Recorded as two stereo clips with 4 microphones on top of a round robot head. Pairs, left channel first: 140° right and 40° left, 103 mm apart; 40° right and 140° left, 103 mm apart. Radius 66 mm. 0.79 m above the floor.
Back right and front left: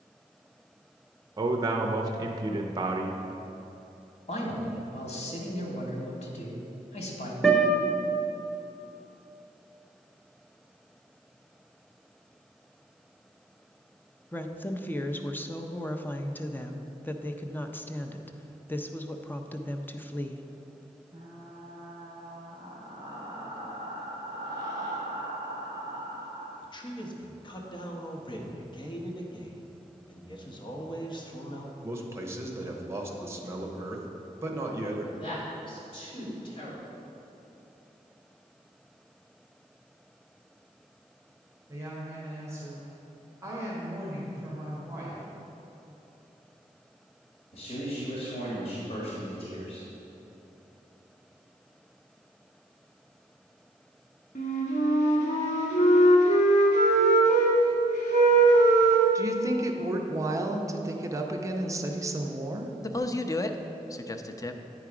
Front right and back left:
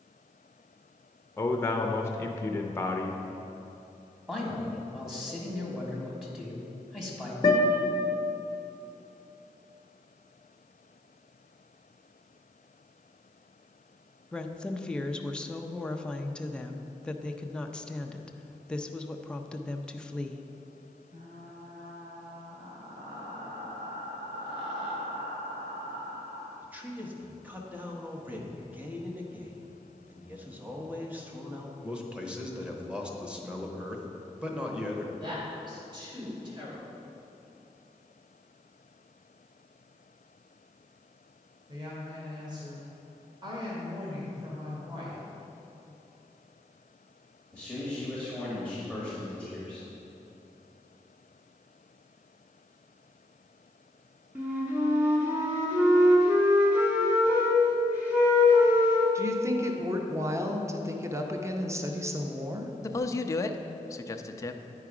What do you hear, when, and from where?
1.4 s a man speaking: 15° left, 0.5 m
4.3 s a man speaking: 135° right, 1.5 m
7.4 s a guitar: 50° right, 1.0 m
14.3 s a woman speaking: 105° right, 0.5 m
21.1 s frying: 95° left, 1.4 m
26.6 s a man speaking: 155° right, 1.1 m
31.8 s a man speaking: 65° left, 1.0 m
35.2 s a woman speaking: straight behind, 2.5 m
41.7 s a woman speaking: 100° left, 1.6 m
47.5 s a man speaking: 150° right, 1.8 m
54.4 s a flute: 150° right, 1.2 m
59.1 s a woman speaking: 85° left, 0.7 m
62.8 s a man speaking: 90° right, 0.5 m